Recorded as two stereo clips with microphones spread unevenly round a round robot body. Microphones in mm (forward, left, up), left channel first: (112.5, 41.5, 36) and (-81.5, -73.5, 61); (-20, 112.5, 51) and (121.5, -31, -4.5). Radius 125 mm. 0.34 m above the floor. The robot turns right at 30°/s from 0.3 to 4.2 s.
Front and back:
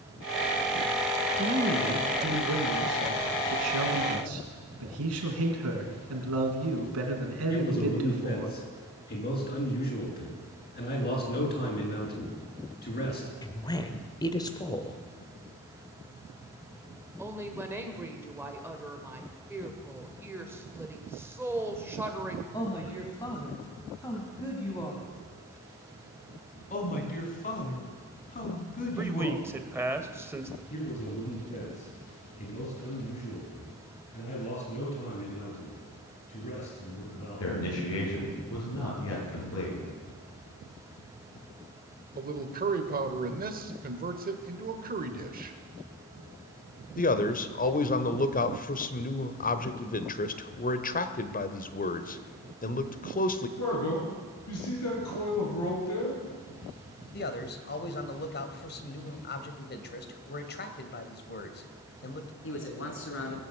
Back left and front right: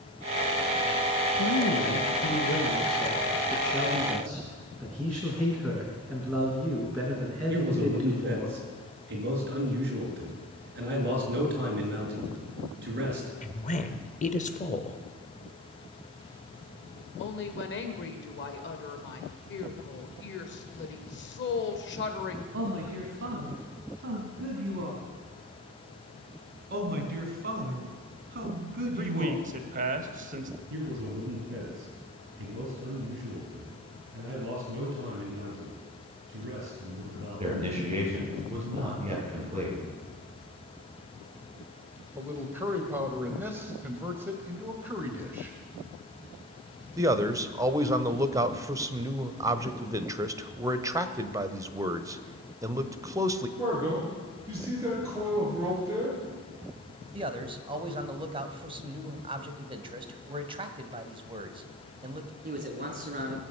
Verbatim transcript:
Clearly you bring yourself to child us, but he shall hate her and love you better than ever it was a wooden fence, a most unusual thing, and I lost no time in mounting to rest. When it is fall. Only when angry do I utter my fearful, ear-splitting, soul-shuddering, "Oh, my dear father, how good you are! Oh, my dear father, how good Three you weeks are. had passed since here was a wooden fence, a most unusual thing, and I lost no time in mounting to rest and look about. Their initiation was not yet complete. A little curry powder in this converts it into a curry dish. The others, always on the lookout for some new object of interest, were attracted by these words and looked closely. Fargo, you see that coil of rope there? The others, always on the lookout for some new object of interest, were attracted by these words and looked. He was at once surrounded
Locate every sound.
1.4 s a man speaking: 140° left, 3.5 m; by 8.5 s 135° right, 3.5 m
7.5 s a man speaking: 15° right, 5.5 m
13.4 s a woman speaking: 80° left, 1.1 m
17.2 s a woman speaking: 125° left, 1.8 m
22.5 s a man speaking: 40° right, 2 m
26.7 s a man speaking: 20° right, 3.5 m
29.0 s a man speaking: 65° right, 1.4 m
30.7 s a man speaking: 25° right, 6 m
37.4 s a man speaking: 15° left, 7 m
42.2 s a man speaking: 110° right, 1.5 m
47.0 s a man speaking: 5° left, 1.2 m
53.6 s a man speaking: 30° left, 7 m
57.1 s a man speaking: 5° left, 1.7 m
62.4 s a man speaking: straight ahead, 4 m